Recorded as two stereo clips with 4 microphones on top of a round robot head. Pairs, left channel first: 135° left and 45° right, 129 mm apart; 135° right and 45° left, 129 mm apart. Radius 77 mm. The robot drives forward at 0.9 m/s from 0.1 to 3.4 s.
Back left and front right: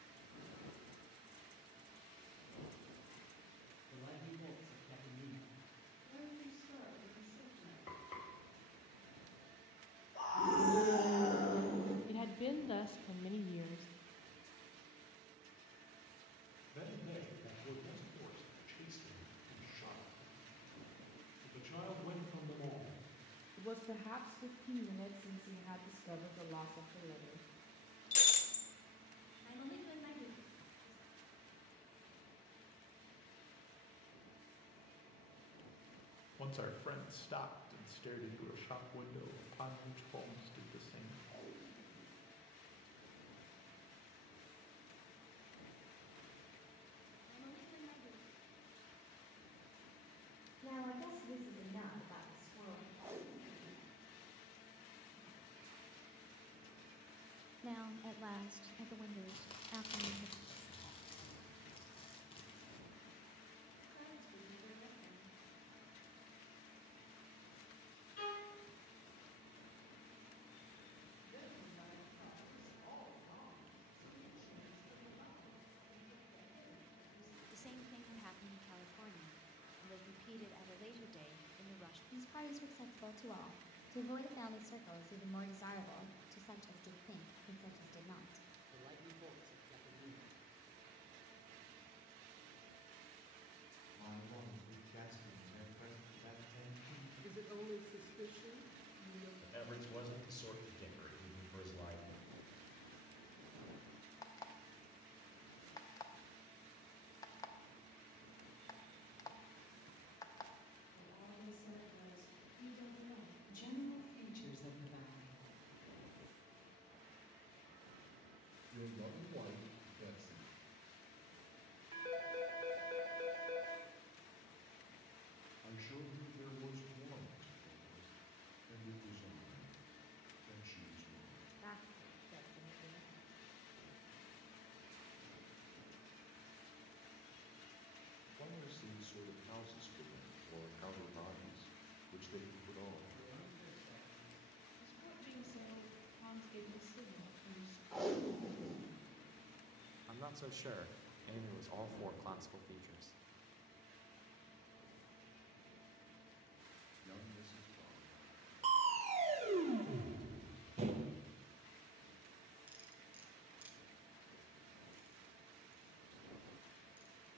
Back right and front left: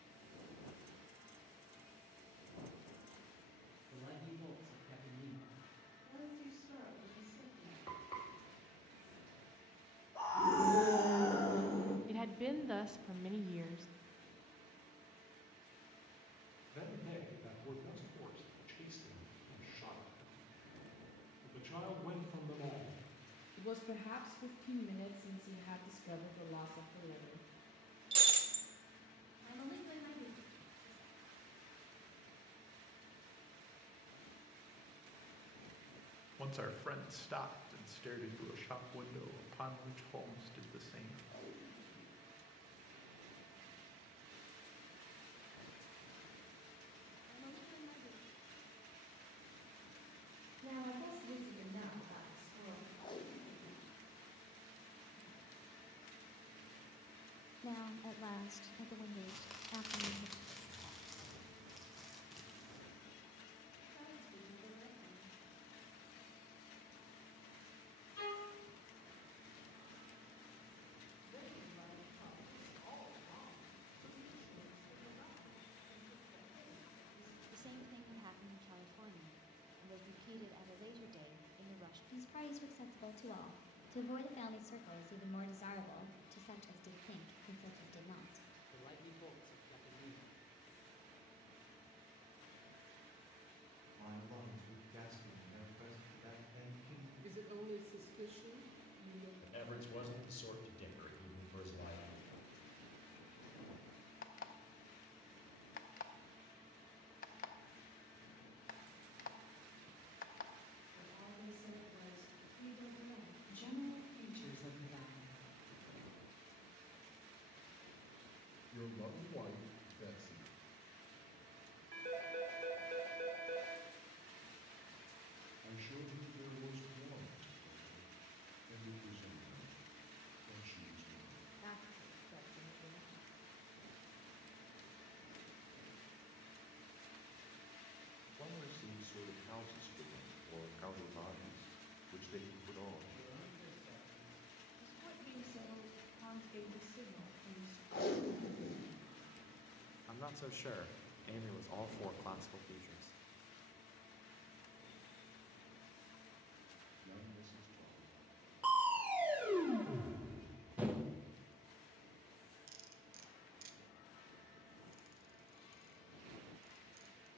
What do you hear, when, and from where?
3.9 s a man speaking: 100° left, 2.5 m
6.0 s a woman speaking: 155° left, 3.5 m
7.9 s frying: 165° left, 2.5 m
10.2 s a scream: 155° left, 1.8 m
12.1 s a woman speaking: 130° left, 0.5 m
16.7 s a man speaking: 150° left, 2.5 m
23.6 s a woman speaking: 150° right, 0.8 m
28.1 s breaking glass: 100° left, 0.9 m
29.4 s a woman speaking: 160° left, 2.5 m
36.4 s a man speaking: 135° left, 1.1 m
41.3 s tape being pulled: 175° right, 2.5 m
47.3 s a woman speaking: 170° left, 1.5 m
50.6 s a woman speaking: 70° left, 2.0 m
53.0 s tape being pulled: 110° right, 0.7 m
57.6 s a woman speaking: 115° right, 0.5 m
59.3 s a crack: 140° left, 1.1 m
63.8 s a woman speaking: 155° left, 2 m
68.2 s a violin: 160° left, 3 m
71.2 s a woman speaking: 150° left, 3.5 m
77.5 s a woman speaking: 45° left, 0.7 m
82.1 s a woman speaking: 165° right, 0.9 m
88.7 s a man speaking: 90° right, 1.1 m
94.0 s a man speaking: 110° left, 3 m
97.2 s a woman speaking: 30° left, 0.9 m
99.4 s a man speaking: 165° right, 2 m
104.2 s an alarm clock: 160° right, 0.5 m
111.0 s a woman speaking: 120° left, 3 m
113.5 s a woman speaking: 150° left, 2 m
118.7 s a man speaking: 75° right, 1.1 m
121.9 s a phone ringing: 15° left, 1.6 m
125.6 s a man speaking: 70° left, 1.8 m
131.6 s a woman speaking: 170° right, 0.8 m
138.3 s a man speaking: 160° left, 1.3 m
143.1 s a man speaking: 135° left, 4.5 m
144.8 s a woman speaking: 160° left, 1.4 m
147.9 s tape being pulled: 140° right, 0.8 m
150.1 s a man speaking: 80° right, 0.7 m
157.0 s a man speaking: 35° left, 1.3 m
158.6 s crushing: 30° right, 0.6 m
162.7 s cutlery clinking: 30° left, 0.6 m